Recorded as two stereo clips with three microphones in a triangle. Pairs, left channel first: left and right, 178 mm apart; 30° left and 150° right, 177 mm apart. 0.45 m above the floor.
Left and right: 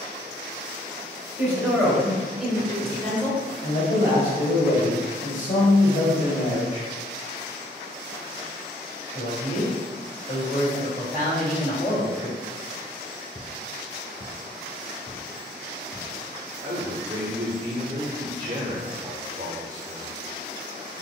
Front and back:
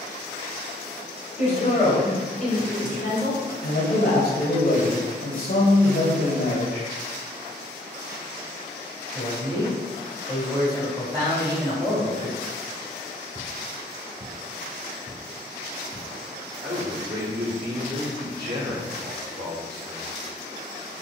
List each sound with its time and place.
1.4 s a woman speaking: 15° right, 1.8 m; by 3.4 s 20° left, 1.0 m
3.6 s a man speaking: 55° left, 1.2 m
9.1 s a man speaking: 95° left, 1.6 m
13.3 s footsteps: 175° left, 0.7 m; by 16.1 s 115° left, 1.7 m
16.6 s a man speaking: 120° right, 0.7 m